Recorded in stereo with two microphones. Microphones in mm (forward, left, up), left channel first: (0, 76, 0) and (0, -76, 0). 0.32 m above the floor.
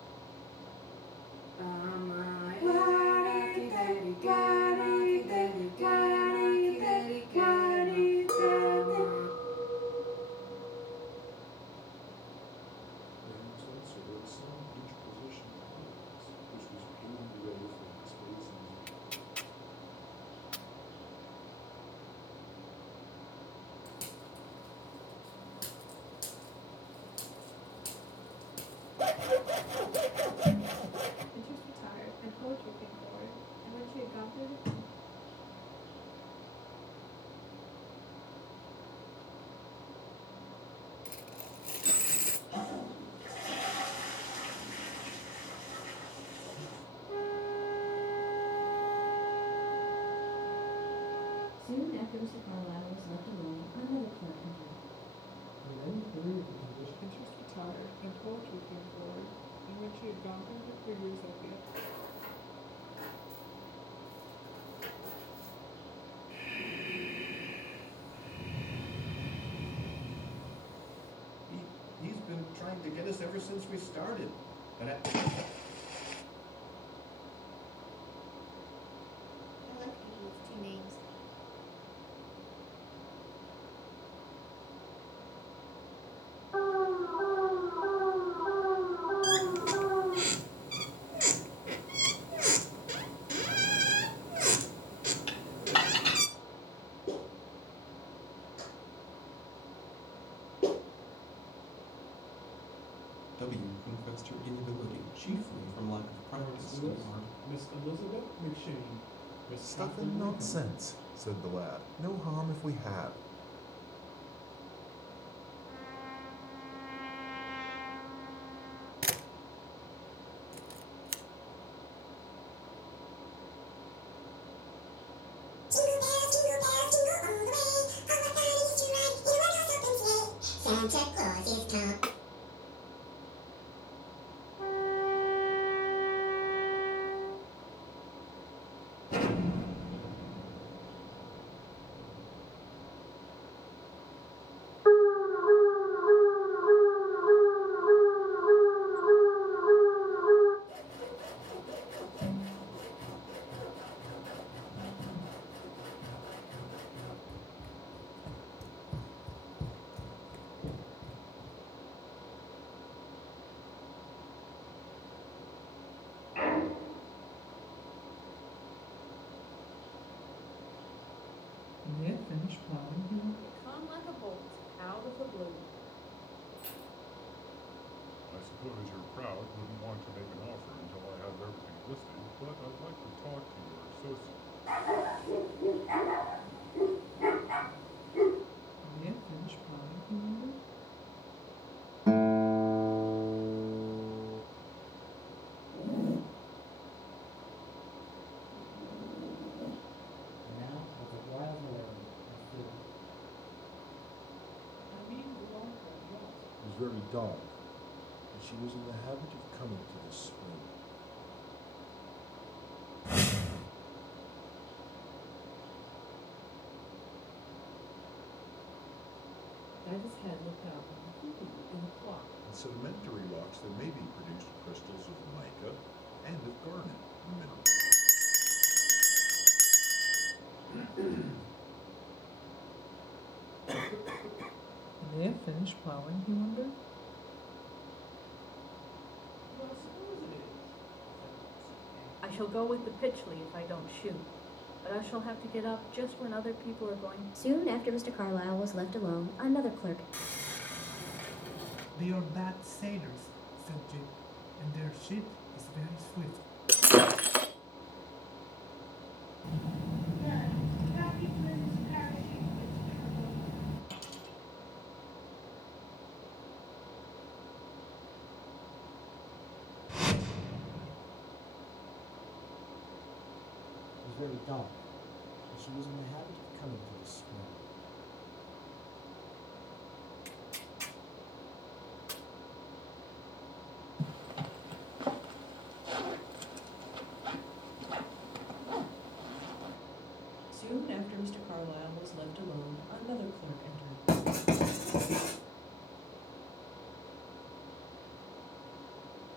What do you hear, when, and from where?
1.6 s singing: 80° left, 1.2 m
8.3 s a clink: 55° left (ahead or behind), 1.9 m
13.2 s a man speaking: 75° left (ahead or behind), 7 m
18.9 s tearing paper: 5° left (ahead or behind), 0.5 m
23.9 s a pop: 75° left (ahead or behind), 4.5 m
29.0 s scissors: 45° right (ahead or behind), 0.8 m
31.3 s a woman speaking: 70° left (ahead or behind), 3.5 m
34.6 s a thud: 75° left (ahead or behind), 6.5 m
41.0 s a dropped coin: 70° left (ahead or behind), 0.6 m
42.5 s a toilet flushing: 65° left (ahead or behind), 4 m
47.1 s a flute: 45° left (ahead or behind), 0.5 m
51.6 s a woman speaking: 65° left (ahead or behind), 3.5 m
55.6 s a man speaking: 65° left (ahead or behind), 4.5 m
57.0 s a woman speaking: 75° left (ahead or behind), 7 m
61.7 s a rattle: 85° left, 4 m
66.3 s breathing: 75° left (ahead or behind), 4 m
71.5 s a man speaking: 75° left (ahead or behind), 5.5 m
75.0 s a splash: 65° left (ahead or behind), 0.9 m
79.7 s a woman speaking: 60° left (ahead or behind), 4.5 m
86.5 s an alarm: centre (ahead or behind), 2.0 m
89.2 s a squeak: 60° right (ahead or behind), 0.6 m
95.3 s dishes clattering: 40° left (ahead or behind), 1.1 m
97.1 s a clap: 85° left, 6 m
103.4 s a man speaking: 45° left (ahead or behind), 2 m
106.3 s a woman speaking: 75° left (ahead or behind), 5 m
109.6 s a man speaking: 20° right (ahead or behind), 1.0 m
115.7 s a trumpet: 5° left (ahead or behind), 1.7 m
119.0 s a camera shutter: 85° right, 0.5 m
125.7 s singing: 85° left, 6 m
132.0 s a snare drum: 5° right (ahead or behind), 0.8 m
134.6 s a trumpet: 75° left (ahead or behind), 4 m
139.1 s an explosion: 80° left, 7 m
144.8 s an alarm: 25° left (ahead or behind), 0.9 m
150.7 s scissors: 65° left (ahead or behind), 3.5 m
157.3 s running footsteps: 75° right (ahead or behind), 1.5 m; by 161.6 s 75° left (ahead or behind), 1.7 m
160.6 s knocking: 70° left (ahead or behind), 6 m
166.3 s a clunk: 70° left (ahead or behind), 4 m
171.8 s a woman speaking: 75° left (ahead or behind), 4.5 m
173.4 s a woman speaking: 25° left (ahead or behind), 1.3 m
176.6 s keys jangling: 70° left (ahead or behind), 3 m
178.3 s a man speaking: 5° left (ahead or behind), 1.1 m
184.7 s a dog barking: 60° left (ahead or behind), 2.5 m
188.8 s a woman speaking: 60° left (ahead or behind), 3.5 m
192.1 s a guitar: 30° right (ahead or behind), 1.6 m
195.7 s a zipper: 80° left, 4.5 m
200.4 s a man speaking: 70° left (ahead or behind), 5.5 m
204.9 s a woman speaking: 80° left, 7.5 m
206.6 s a man speaking: 35° right (ahead or behind), 1.1 m
213.1 s a whoosh: 15° left (ahead or behind), 0.7 m
219.8 s a woman speaking: 80° left, 6.5 m
222.4 s a man speaking: 20° left (ahead or behind), 1.4 m
227.7 s a bell: centre (ahead or behind), 0.6 m
230.7 s throat clearing: 80° left, 4.5 m
233.7 s a cough: centre (ahead or behind), 1.5 m
235.0 s a woman speaking: 30° left (ahead or behind), 0.9 m
239.5 s a woman speaking: 65° left (ahead or behind), 2 m
242.2 s a woman speaking: 10° left (ahead or behind), 0.9 m
247.3 s a woman speaking: 20° left (ahead or behind), 0.8 m
250.1 s sawing: 15° left (ahead or behind), 1.4 m
251.9 s a man speaking: centre (ahead or behind), 2.5 m
256.7 s breaking glass: 15° right (ahead or behind), 0.7 m
259.4 s a child speaking: 50° left (ahead or behind), 1.7 m
263.9 s a dropped coin: 80° left, 5 m
269.9 s a whoosh: 5° right (ahead or behind), 1.9 m
274.0 s a man speaking: 40° left (ahead or behind), 1.8 m
280.2 s tearing paper: 20° right (ahead or behind), 1.8 m
284.0 s a zipper: 30° right (ahead or behind), 0.8 m
290.5 s a woman speaking: 50° right (ahead or behind), 1.9 m
294.1 s writing: 80° left, 4 m